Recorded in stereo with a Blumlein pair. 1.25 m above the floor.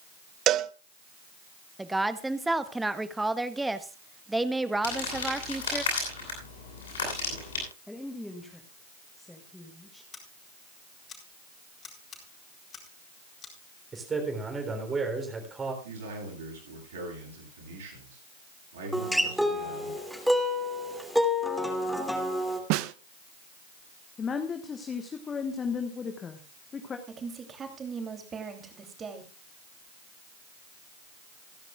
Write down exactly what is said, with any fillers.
The gods themselves cannot recall their gifts. They may rob us of our future. An Indian trick, said Huge. Stepping on it unawares had caught. These islanders were Carians and Phoenicians. My Demanded to see Superintendent Whitaker. Request. I can see Captain Nemo's bearing to this day.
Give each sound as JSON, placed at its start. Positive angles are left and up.
{"t": 0.5, "sound": "a cowbell", "azimuth_deg": -30, "distance_m": 0.5}
{"t": 1.8, "sound": "a woman speaking", "azimuth_deg": -5, "distance_m": 0.8}
{"t": 4.8, "sound": "crumpling", "azimuth_deg": 65, "distance_m": 9.0}
{"t": 7.9, "sound": "a woman speaking", "azimuth_deg": 5, "distance_m": 2.0}
{"t": 10.1, "sound": "scissors", "azimuth_deg": 25, "distance_m": 4.5}
{"t": 13.9, "sound": "a man speaking", "azimuth_deg": -15, "distance_m": 3.5}
{"t": 15.8, "sound": "a man speaking", "azimuth_deg": -60, "distance_m": 9.5}
{"t": 18.9, "sound": "a guitar", "azimuth_deg": 0, "distance_m": 2.5}
{"t": 22.7, "sound": "a snare drum", "azimuth_deg": -45, "distance_m": 0.5}
{"t": 24.2, "sound": "a woman speaking", "azimuth_deg": 20, "distance_m": 1.3}
{"t": 27.1, "sound": "a woman speaking", "azimuth_deg": -20, "distance_m": 3.0}